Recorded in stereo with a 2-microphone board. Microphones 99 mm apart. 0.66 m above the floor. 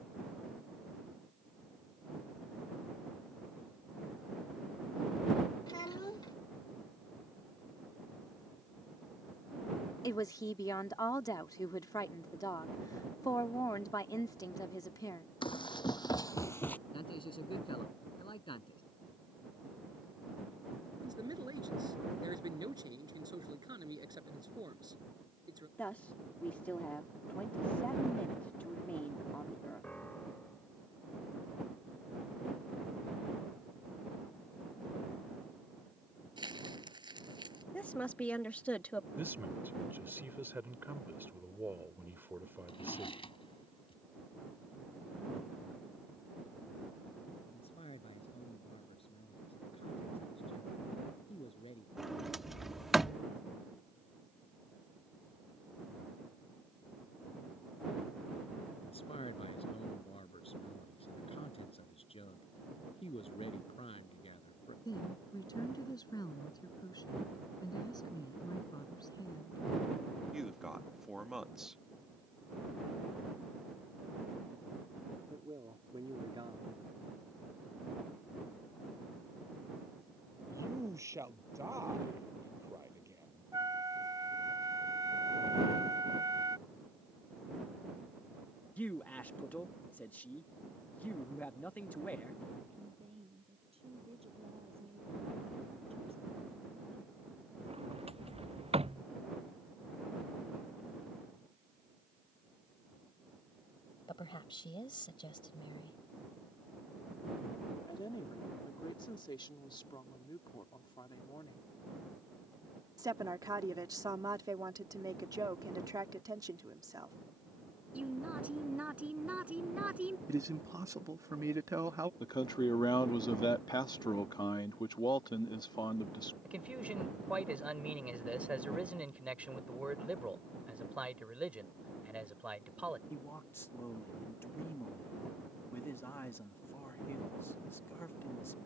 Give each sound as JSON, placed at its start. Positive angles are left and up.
{"t": 5.7, "sound": "a child speaking", "side_deg": 45}
{"t": 10.0, "sound": "a woman speaking", "side_deg": 35}
{"t": 15.4, "sound": "running footsteps", "side_deg": 60}
{"t": 16.9, "sound": "a man speaking", "side_deg": 60}
{"t": 21.0, "sound": "a man speaking", "side_deg": -45}
{"t": 25.8, "sound": "a woman speaking", "side_deg": 15}
{"t": 29.8, "sound": "a piano", "side_deg": 15}
{"t": 36.4, "sound": "crumpling", "side_deg": -50}
{"t": 37.7, "sound": "a woman speaking", "side_deg": 15}
{"t": 39.1, "sound": "a man speaking", "side_deg": -20}
{"t": 42.7, "sound": "a drawer", "side_deg": 65}
{"t": 47.5, "sound": "a man speaking", "side_deg": 80}
{"t": 52.0, "sound": "a sliding door", "side_deg": -5}
{"t": 58.8, "sound": "a man speaking", "side_deg": 80}
{"t": 64.8, "sound": "a woman speaking", "side_deg": 45}
{"t": 70.3, "sound": "a man speaking", "side_deg": -5}
{"t": 75.3, "sound": "a man speaking", "side_deg": -55}
{"t": 80.5, "sound": "a man speaking", "side_deg": -30}
{"t": 83.5, "sound": "a flute", "side_deg": -40}
{"t": 88.8, "sound": "a man speaking", "side_deg": 15}
{"t": 92.7, "sound": "a woman speaking", "side_deg": -85}
{"t": 97.7, "sound": "a sliding door", "side_deg": -85}
{"t": 104.1, "sound": "a woman speaking", "side_deg": 55}
{"t": 107.9, "sound": "a woman speaking", "side_deg": 50}
{"t": 113.0, "sound": "a woman speaking", "side_deg": -40}
{"t": 117.9, "sound": "a woman speaking", "side_deg": -15}
{"t": 120.3, "sound": "a man speaking", "side_deg": -35}
{"t": 122.2, "sound": "a man speaking", "side_deg": 45}
{"t": 126.4, "sound": "a man speaking", "side_deg": -15}
{"t": 133.1, "sound": "a man speaking", "side_deg": 20}